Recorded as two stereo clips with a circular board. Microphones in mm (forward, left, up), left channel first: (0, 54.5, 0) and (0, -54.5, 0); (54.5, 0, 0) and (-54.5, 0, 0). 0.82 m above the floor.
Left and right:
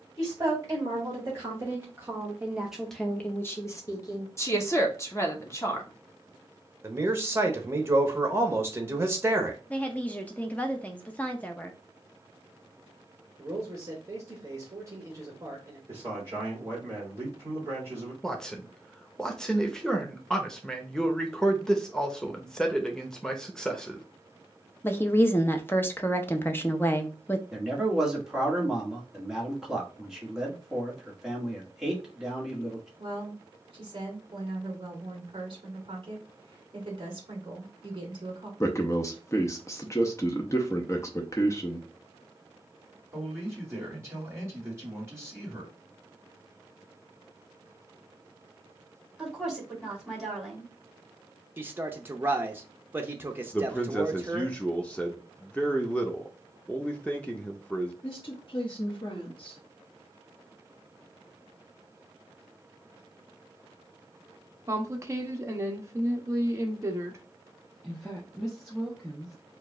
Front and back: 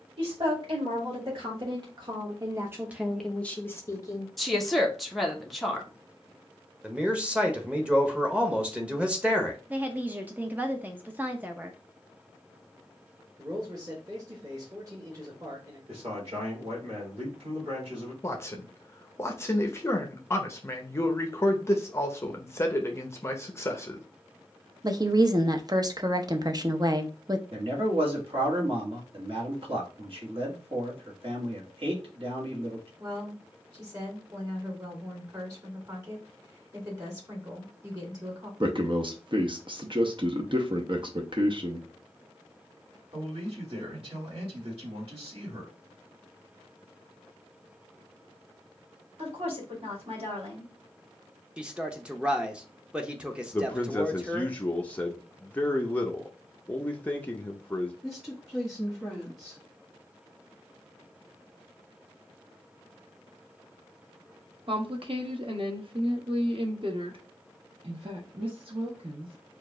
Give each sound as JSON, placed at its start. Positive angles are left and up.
{"t": 0.2, "sound": "a woman speaking", "azimuth_deg": -145, "distance_m": 2.5}
{"t": 4.4, "sound": "a woman speaking", "azimuth_deg": 90, "distance_m": 0.9}
{"t": 6.8, "sound": "a man speaking", "azimuth_deg": -115, "distance_m": 0.9}
{"t": 9.7, "sound": "a woman speaking", "azimuth_deg": 140, "distance_m": 0.5}
{"t": 13.4, "sound": "a man speaking", "azimuth_deg": -140, "distance_m": 1.1}
{"t": 15.9, "sound": "a man speaking", "azimuth_deg": -155, "distance_m": 1.7}
{"t": 18.2, "sound": "a man speaking", "azimuth_deg": 15, "distance_m": 0.7}
{"t": 24.8, "sound": "a woman speaking", "azimuth_deg": 150, "distance_m": 0.6}
{"t": 27.5, "sound": "a man speaking", "azimuth_deg": -175, "distance_m": 1.5}
{"t": 33.0, "sound": "a woman speaking", "azimuth_deg": -130, "distance_m": 2.0}
{"t": 38.6, "sound": "a man speaking", "azimuth_deg": 150, "distance_m": 0.7}
{"t": 43.1, "sound": "a man speaking", "azimuth_deg": -155, "distance_m": 2.5}
{"t": 49.2, "sound": "a woman speaking", "azimuth_deg": -175, "distance_m": 2.0}
{"t": 51.6, "sound": "a man speaking", "azimuth_deg": -115, "distance_m": 0.6}
{"t": 53.5, "sound": "a man speaking", "azimuth_deg": 40, "distance_m": 0.6}
{"t": 58.0, "sound": "a woman speaking", "azimuth_deg": 95, "distance_m": 1.4}
{"t": 64.7, "sound": "a woman speaking", "azimuth_deg": -150, "distance_m": 0.9}
{"t": 67.8, "sound": "a woman speaking", "azimuth_deg": 175, "distance_m": 0.9}